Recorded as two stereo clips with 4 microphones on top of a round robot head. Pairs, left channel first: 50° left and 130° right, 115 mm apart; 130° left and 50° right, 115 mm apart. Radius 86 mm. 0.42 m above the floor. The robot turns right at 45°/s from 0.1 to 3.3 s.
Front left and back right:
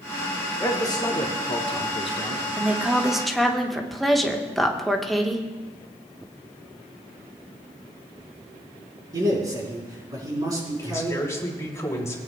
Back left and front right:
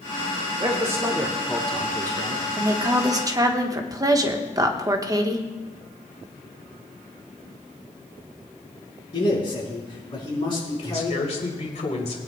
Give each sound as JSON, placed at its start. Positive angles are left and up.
{"t": 0.6, "sound": "a man speaking", "azimuth_deg": -5, "distance_m": 1.5}
{"t": 2.6, "sound": "a woman speaking", "azimuth_deg": -70, "distance_m": 1.3}
{"t": 9.1, "sound": "a man speaking", "azimuth_deg": 175, "distance_m": 4.5}
{"t": 10.8, "sound": "a man speaking", "azimuth_deg": 115, "distance_m": 2.5}